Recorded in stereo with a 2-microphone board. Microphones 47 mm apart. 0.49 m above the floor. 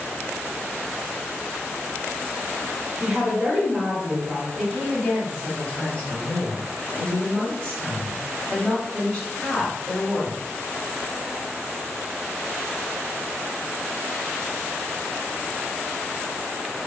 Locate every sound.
3.0 s a woman speaking: 20° right (ahead or behind), 0.9 m
4.6 s a woman speaking: 20° left (ahead or behind), 1.0 m